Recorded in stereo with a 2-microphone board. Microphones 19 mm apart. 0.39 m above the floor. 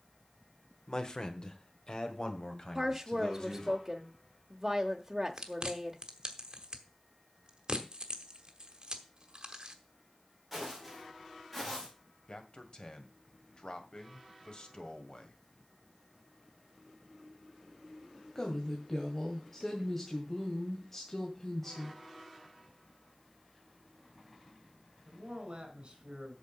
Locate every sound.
0.9 s a man speaking: 35° left (ahead or behind), 1.3 m
2.8 s a woman speaking: 20° right (ahead or behind), 1.0 m
5.4 s chewing: 50° right (ahead or behind), 1.6 m
10.5 s footsteps: centre (ahead or behind), 5.5 m; by 11.9 s 10° left (ahead or behind), 5 m
12.3 s a man speaking: 50° left (ahead or behind), 1.9 m
18.4 s a woman speaking: 15° left (ahead or behind), 2 m
25.1 s a man speaking: 60° right (ahead or behind), 4.5 m